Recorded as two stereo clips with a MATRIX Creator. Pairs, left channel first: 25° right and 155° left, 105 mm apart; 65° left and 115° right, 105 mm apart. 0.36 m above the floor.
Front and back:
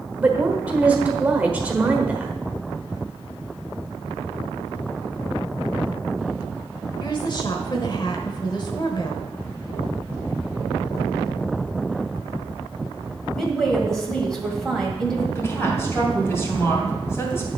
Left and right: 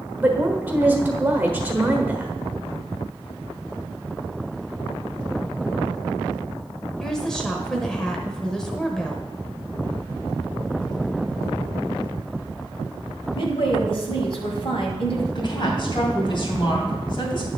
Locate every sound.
0.2 s a woman speaking: 155° right, 1.3 m
7.0 s a woman speaking: 15° right, 1.0 m
13.3 s a woman speaking: 60° left, 1.5 m
15.3 s a woman speaking: 35° left, 2.5 m